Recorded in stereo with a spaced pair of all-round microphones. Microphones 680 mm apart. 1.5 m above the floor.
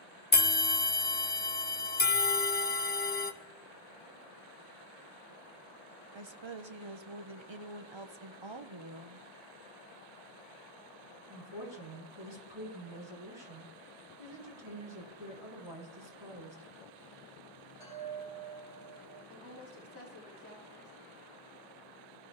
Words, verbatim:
I suppose he knows more than anyone else in all the world. Unfortunately, for this prudent resolution, his entertainers appear otherwise disposed. An almost excessive exactness.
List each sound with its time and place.
0.3 s a bell: 15° left (ahead or behind), 0.7 m
6.2 s a woman speaking: 40° right (ahead or behind), 0.9 m
11.3 s a woman speaking: 40° right (ahead or behind), 3.5 m
17.8 s a chime: 70° right (ahead or behind), 4.5 m
19.3 s a woman speaking: 35° right (ahead or behind), 3.5 m